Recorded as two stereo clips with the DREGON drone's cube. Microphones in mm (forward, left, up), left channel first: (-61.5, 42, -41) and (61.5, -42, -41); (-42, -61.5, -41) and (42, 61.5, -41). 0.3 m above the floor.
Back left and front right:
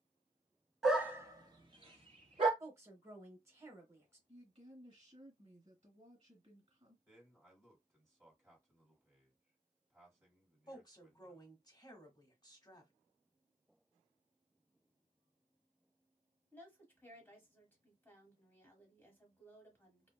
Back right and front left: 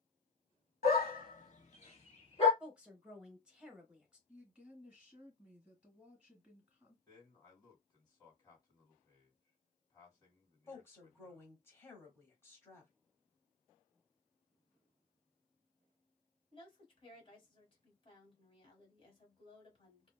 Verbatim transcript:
Folks are growing terribly ex- He again assured me that the watch had been con- Then I looked and saw Captain Littlepage passing the Folks are window. growing terribly extravagant. No such paradises are to be found in reality as have glowed upon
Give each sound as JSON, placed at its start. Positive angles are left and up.
{"t": 0.8, "sound": "a dog barking", "azimuth_deg": -125, "distance_m": 0.6}
{"t": 2.6, "sound": "a woman speaking", "azimuth_deg": -15, "distance_m": 0.9}
{"t": 4.3, "sound": "a woman speaking", "azimuth_deg": -25, "distance_m": 1.4}
{"t": 7.1, "sound": "a man speaking", "azimuth_deg": -90, "distance_m": 1.7}
{"t": 10.7, "sound": "a woman speaking", "azimuth_deg": 175, "distance_m": 1.1}
{"t": 16.5, "sound": "a woman speaking", "azimuth_deg": -145, "distance_m": 1.3}